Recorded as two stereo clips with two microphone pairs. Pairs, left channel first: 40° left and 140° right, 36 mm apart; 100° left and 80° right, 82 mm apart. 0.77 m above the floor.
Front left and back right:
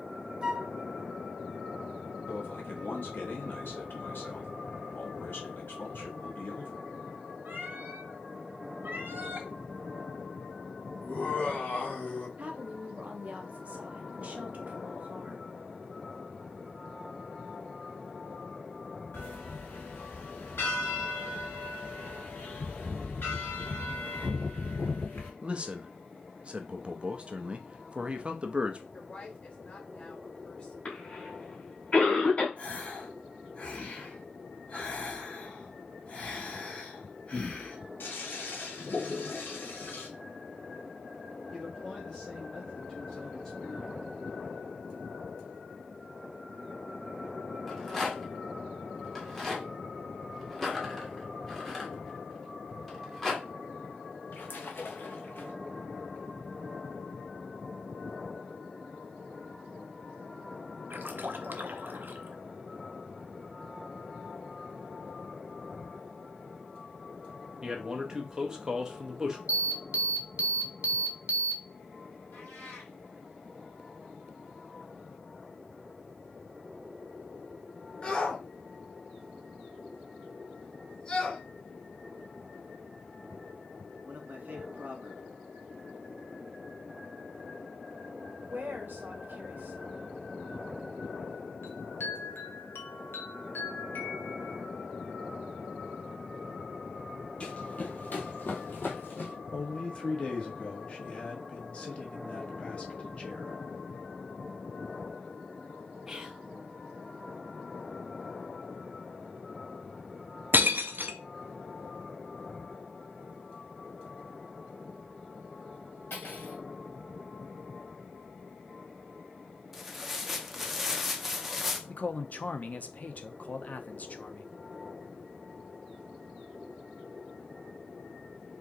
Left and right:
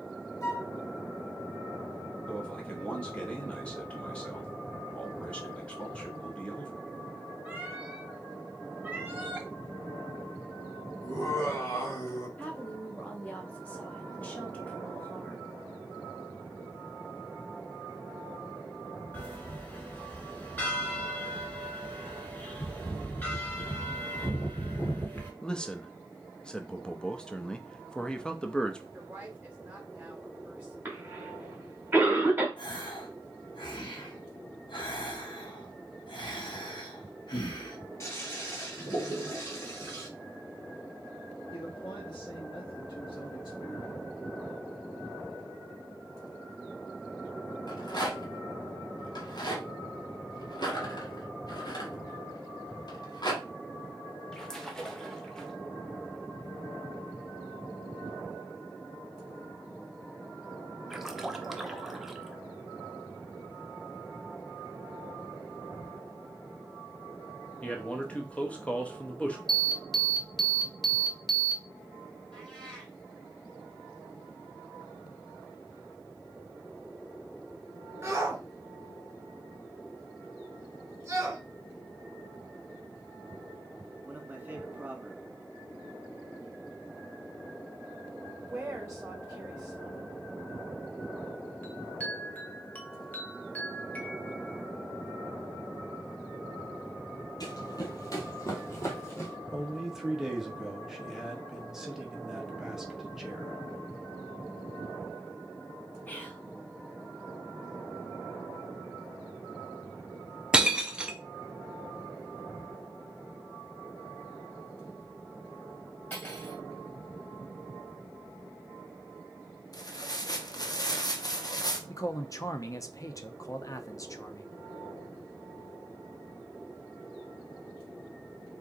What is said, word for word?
So if I can once get in, I said to myself, all risk of expulsion will be over. Happily, we were on the opposite side and sheltered from all harm. Listen, said Popopo sternly, for he felt the birds. Your wife is not now a person. You apply the same method to his own experiment. He had one or two close calls from the bush. One of my favorite proverbs. Where sought carries son? Only three days ago, she had been sitting in that basketed chair. We call him charming as Plato called Athens charming.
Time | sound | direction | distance
0.4 | a flute | 150° left | 0.6 m
2.3 | a man speaking | 25° left | 1.8 m
7.5 | a cat meowing | 150° right | 1.4 m
11.0 | laughter | 60° left | 1.7 m
12.4 | a woman speaking | 170° left | 1.3 m
19.1 | a bell | 30° left | 2.5 m
25.4 | a man speaking | 175° left | 0.6 m
28.9 | a woman speaking | 10° right | 2.5 m
30.9 | a cough | 15° right | 2.5 m
32.6 | a gasp | 90° left | 1.6 m
38.0 | a toilet flushing | 45° left | 1.9 m
41.5 | a man speaking | 120° left | 1.3 m
47.7 | a rattle | 120° left | 1.7 m
54.3 | a splash | 20° left | 1.2 m
60.9 | a splash | 165° right | 0.7 m
67.6 | a man speaking | 160° left | 1.0 m
69.5 | an alarm | 170° right | 1.0 m
72.3 | a cat meowing | 20° left | 2.5 m
78.0 | a shout | 20° right | 2.5 m
84.0 | a man speaking | 145° right | 1.7 m
88.5 | a woman speaking | 155° right | 1.3 m
91.6 | a chime | 30° left | 0.9 m
97.4 | running footsteps | 85° left | 1.2 m
99.5 | a man speaking | 5° left | 1.2 m
106.1 | whispering | 150° left | 0.6 m
110.5 | breaking glass | 155° right | 0.5 m
116.1 | cutlery clinking | 35° left | 2.5 m
119.7 | tearing paper | 135° left | 0.7 m
121.9 | a man speaking | 65° left | 0.6 m